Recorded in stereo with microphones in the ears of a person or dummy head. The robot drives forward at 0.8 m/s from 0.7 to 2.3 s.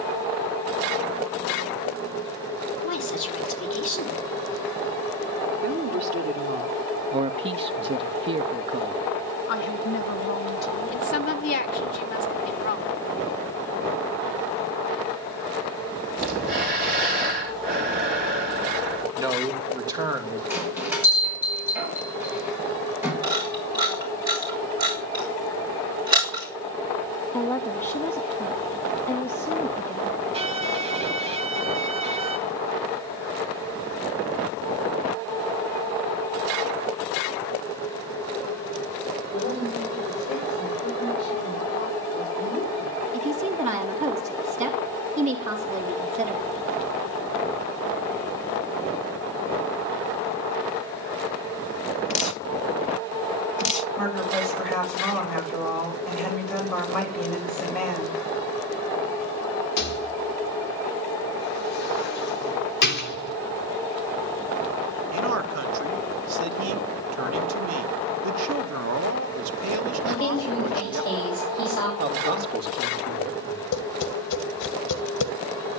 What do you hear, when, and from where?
2.8 s a woman speaking: 40° left (ahead or behind), 4 m
5.6 s a woman speaking: 55° right (ahead or behind), 1.1 m
7.1 s a man speaking: 35° right (ahead or behind), 0.6 m
9.5 s a woman speaking: 60° left (ahead or behind), 1.6 m
10.9 s a woman speaking: 45° left (ahead or behind), 0.8 m
16.2 s breathing: 50° right (ahead or behind), 3.5 m
19.2 s a man speaking: 25° right (ahead or behind), 3 m
20.5 s a bell: 15° right (ahead or behind), 10 m
23.2 s a camera shutter: 30° right (ahead or behind), 7 m
27.3 s a woman speaking: 10° left (ahead or behind), 1.1 m
30.3 s a violin: 35° right (ahead or behind), 1.0 m
39.3 s a woman speaking: 35° left (ahead or behind), 5.5 m
43.1 s a woman speaking: 40° right (ahead or behind), 3.5 m
52.1 s dripping: 35° left (ahead or behind), 0.6 m
54.0 s a woman speaking: centre (ahead or behind), 9 m
59.8 s a rattle: 55° left (ahead or behind), 1.3 m
65.1 s a man speaking: 85° right, 1.5 m
70.0 s a woman speaking: 20° left (ahead or behind), 8 m
72.0 s a man speaking: 55° right (ahead or behind), 3 m
73.7 s tapping: 65° left (ahead or behind), 1.7 m